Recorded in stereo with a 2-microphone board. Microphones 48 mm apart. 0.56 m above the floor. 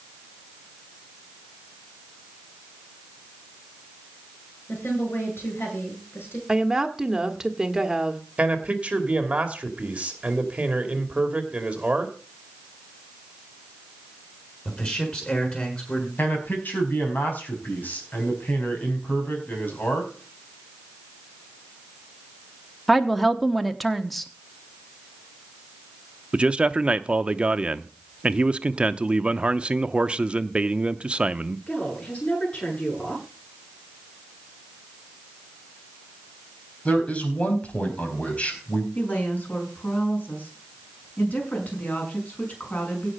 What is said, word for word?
The thimble weighed too heavy. The stick I am apt enough to think I have. Can a picture be a masterpiece and the painter imperfect in his art? But the ship's air tanks were... Can a picture be a masterpiece and the painter imperfect in his art? Tide will help him when it turns. But just after nightfall they got in, and he was content to leave unharnessing the horses and baiting them to Simon. Galloway has never turned you off. There is one point on which we... He lay in a sort of paralysis, indifferent to the objects which crowded before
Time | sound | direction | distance
4.7 | a woman speaking | 55° left (ahead or behind) | 8 m
6.5 | a woman speaking | 10° right (ahead or behind) | 1.5 m
8.4 | a man speaking | 30° right (ahead or behind) | 2.5 m
14.7 | a man speaking | 25° left (ahead or behind) | 8 m
16.2 | a man speaking | 40° left (ahead or behind) | 4.5 m
22.9 | a woman speaking | centre (ahead or behind) | 1.1 m
26.3 | a man speaking | 25° right (ahead or behind) | 0.7 m
31.7 | a woman speaking | 30° left (ahead or behind) | 9.5 m
36.9 | a man speaking | 30° left (ahead or behind) | 4.5 m
39.0 | a woman speaking | 35° left (ahead or behind) | 5.5 m